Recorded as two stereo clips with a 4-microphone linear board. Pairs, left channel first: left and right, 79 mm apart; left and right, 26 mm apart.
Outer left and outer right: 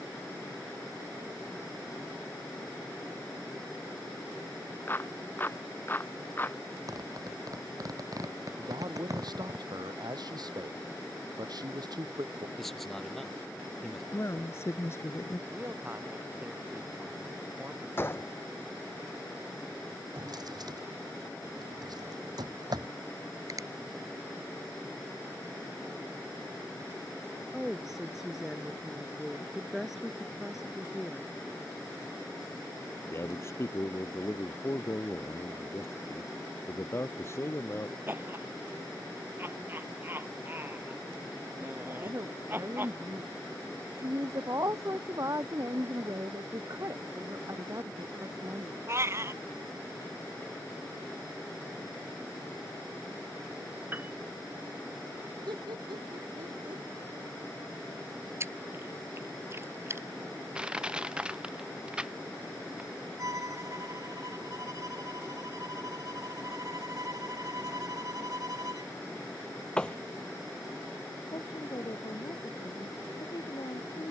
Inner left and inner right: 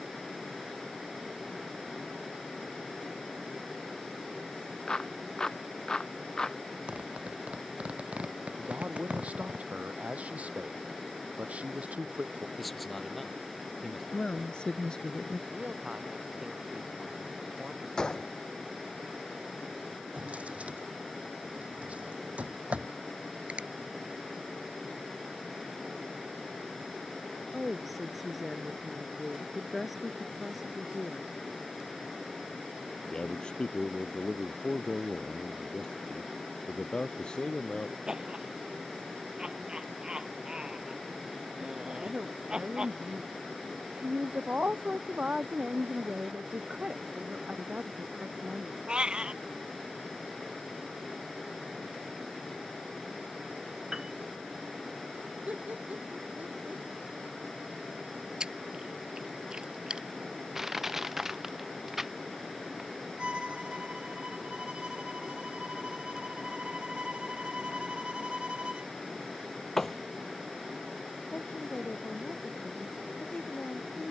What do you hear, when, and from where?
4.9 s a clap: 25° left (ahead or behind)
6.9 s a zipper: 50° right (ahead or behind)
8.6 s a man speaking: 55° right (ahead or behind)
12.6 s a man speaking: 5° left (ahead or behind)
14.1 s a woman speaking: 35° left (ahead or behind)
15.5 s a man speaking: 25° right (ahead or behind)
18.0 s a gunshot: 30° left (ahead or behind)
20.1 s a drawer: 60° right (ahead or behind)
23.5 s a finger snap: 50° right (ahead or behind)
27.5 s a woman speaking: 5° right (ahead or behind)
33.0 s a man speaking: 35° left (ahead or behind)
38.1 s laughter: 25° right (ahead or behind)
41.9 s a woman speaking: 45° right (ahead or behind)
48.9 s a cat meowing: 35° right (ahead or behind)
53.9 s a piano: 25° right (ahead or behind)
55.5 s laughter: 70° right (ahead or behind)
58.4 s chewing: 35° right (ahead or behind)
60.5 s crushing: 10° right (ahead or behind)
63.2 s a violin: 45° right (ahead or behind)
69.8 s a door slam: 10° left (ahead or behind)
71.3 s a woman speaking: 55° left (ahead or behind)